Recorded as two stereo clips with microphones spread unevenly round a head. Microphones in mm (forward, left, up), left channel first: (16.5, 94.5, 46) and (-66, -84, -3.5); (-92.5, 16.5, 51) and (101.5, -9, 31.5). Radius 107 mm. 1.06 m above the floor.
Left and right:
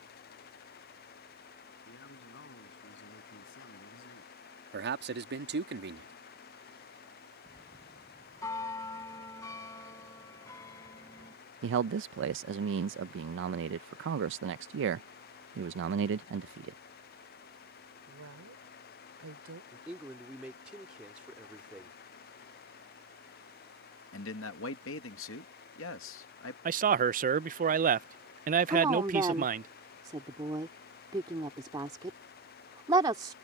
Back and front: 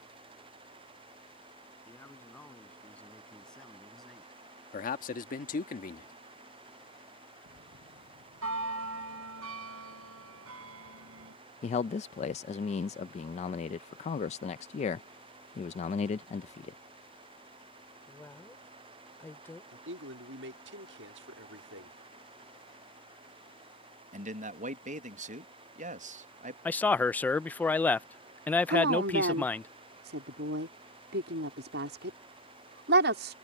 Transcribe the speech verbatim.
Perhaps it has been too convenient. He held this place as a means of being nominated for Congress the next year. He was nominated and defeated. Why? I don't... In England, we make tin cans for everything. And in that white bathing suit, yes. I, I saw her, sir, before I left, and I've Come had no on, peace then, of mind, said the boy, picking up his basket. Let us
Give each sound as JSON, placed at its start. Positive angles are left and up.
{"t": 1.9, "sound": "a man speaking", "azimuth_deg": 95}
{"t": 4.7, "sound": "a man speaking", "azimuth_deg": -140}
{"t": 7.5, "sound": "a bell", "azimuth_deg": -10}
{"t": 11.6, "sound": "a man speaking", "azimuth_deg": -130}
{"t": 18.1, "sound": "a woman speaking", "azimuth_deg": -110}
{"t": 19.7, "sound": "a man speaking", "azimuth_deg": -30}
{"t": 24.1, "sound": "a man speaking", "azimuth_deg": 35}
{"t": 26.6, "sound": "a man speaking", "azimuth_deg": -105}
{"t": 28.7, "sound": "a woman speaking", "azimuth_deg": -40}